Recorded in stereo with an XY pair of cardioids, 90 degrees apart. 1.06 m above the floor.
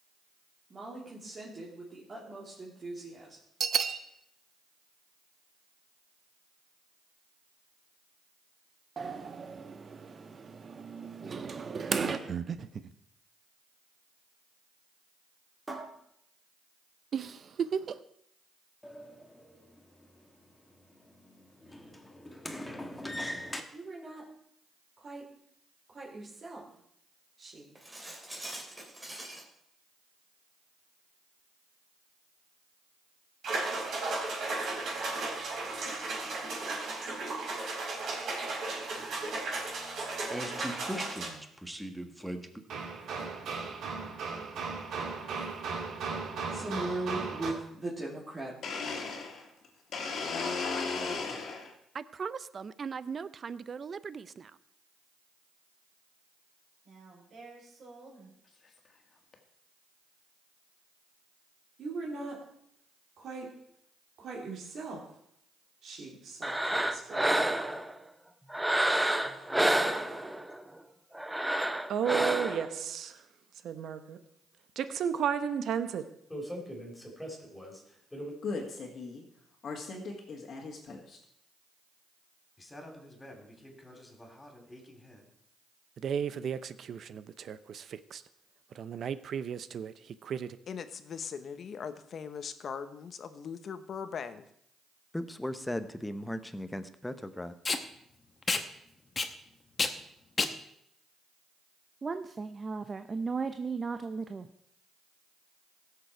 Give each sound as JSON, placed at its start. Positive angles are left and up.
{"t": 0.7, "sound": "a woman speaking", "azimuth_deg": -30, "distance_m": 3.0}
{"t": 3.6, "sound": "a bell", "azimuth_deg": -50, "distance_m": 0.6}
{"t": 9.0, "sound": "a sliding door", "azimuth_deg": -40, "distance_m": 0.9}
{"t": 12.3, "sound": "breathing", "azimuth_deg": -45, "distance_m": 0.7}
{"t": 15.7, "sound": "a cupboard door", "azimuth_deg": -15, "distance_m": 2.5}
{"t": 17.1, "sound": "a giggle", "azimuth_deg": -50, "distance_m": 0.6}
{"t": 18.8, "sound": "a sliding door", "azimuth_deg": 15, "distance_m": 1.2}
{"t": 23.7, "sound": "a woman speaking", "azimuth_deg": -40, "distance_m": 4.5}
{"t": 27.8, "sound": "dishes clattering", "azimuth_deg": -15, "distance_m": 3.0}
{"t": 33.4, "sound": "a splash", "azimuth_deg": -60, "distance_m": 5.0}
{"t": 40.3, "sound": "a man speaking", "azimuth_deg": 0, "distance_m": 1.6}
{"t": 42.7, "sound": "hammering", "azimuth_deg": -65, "distance_m": 1.9}
{"t": 46.5, "sound": "a woman speaking", "azimuth_deg": -30, "distance_m": 2.5}
{"t": 48.6, "sound": "a blender", "azimuth_deg": 70, "distance_m": 2.0}
{"t": 52.0, "sound": "a woman speaking", "azimuth_deg": -40, "distance_m": 0.5}
{"t": 56.9, "sound": "a woman speaking", "azimuth_deg": -55, "distance_m": 5.0}
{"t": 58.4, "sound": "whispering", "azimuth_deg": 50, "distance_m": 2.0}
{"t": 61.8, "sound": "a woman speaking", "azimuth_deg": -60, "distance_m": 3.0}
{"t": 66.4, "sound": "breathing", "azimuth_deg": 0, "distance_m": 0.7}
{"t": 71.9, "sound": "a woman speaking", "azimuth_deg": -70, "distance_m": 1.0}
{"t": 76.3, "sound": "a man speaking", "azimuth_deg": 10, "distance_m": 4.0}
{"t": 78.4, "sound": "a woman speaking", "azimuth_deg": 60, "distance_m": 1.9}
{"t": 82.6, "sound": "a man speaking", "azimuth_deg": 25, "distance_m": 3.5}
{"t": 86.0, "sound": "a man speaking", "azimuth_deg": -60, "distance_m": 0.6}
{"t": 90.7, "sound": "a woman speaking", "azimuth_deg": 60, "distance_m": 0.9}
{"t": 95.1, "sound": "a man speaking", "azimuth_deg": 15, "distance_m": 0.8}
{"t": 97.7, "sound": "tape being pulled", "azimuth_deg": 35, "distance_m": 0.9}
{"t": 102.0, "sound": "a woman speaking", "azimuth_deg": -30, "distance_m": 0.6}